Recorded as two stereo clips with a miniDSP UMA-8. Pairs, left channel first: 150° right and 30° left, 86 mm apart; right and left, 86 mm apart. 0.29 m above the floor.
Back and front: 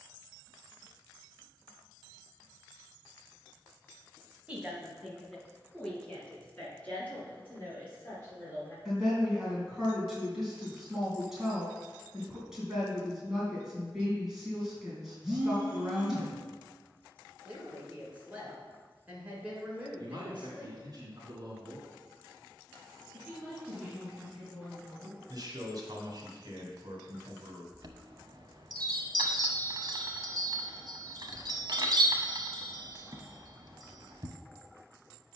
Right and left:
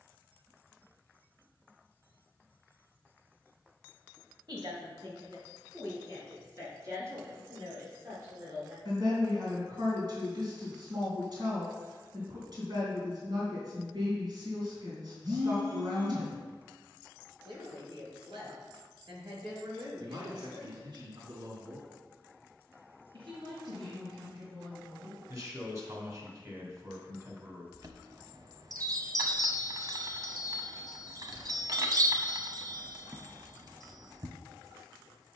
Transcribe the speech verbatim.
He doesn't think of it. We can't expect gentlemen to notice such little And then we had him carted to a distant small hotel and put to bed with his nuggets and baby sealskins stuffed around him. Clearly he had slept and had been He removed might to a attract the certain... attention of the lone local. If you'd like to be more comfortable in the morning. This shows how much he cared for Queen Emperor.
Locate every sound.
4.5 s a woman speaking: 100° left, 1.7 m; by 8.8 s 150° left, 5 m
8.8 s a woman speaking: 115° left, 3 m
15.2 s a phone buzzing: 115° left, 3 m
17.4 s a woman speaking: 105° left, 3.5 m
20.0 s a man speaking: 65° left, 2.5 m
23.1 s a woman speaking: 105° left, 3 m
25.3 s a man speaking: 50° left, 2.0 m
27.7 s a chime: 55° left, 0.7 m